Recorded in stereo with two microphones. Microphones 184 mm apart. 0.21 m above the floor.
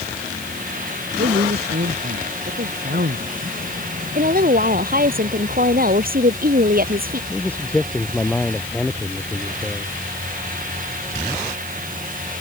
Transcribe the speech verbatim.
We're moving slowly home. What does sound like? In a little while, Hyacinth and Coronel were seated eagerly at his feet. There's a suggestion to my mind of amateur looking affair.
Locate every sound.
1.2 s a man speaking: 65° right (ahead or behind)
4.2 s a woman speaking: 55° right (ahead or behind)
7.3 s a man speaking: 5° left (ahead or behind)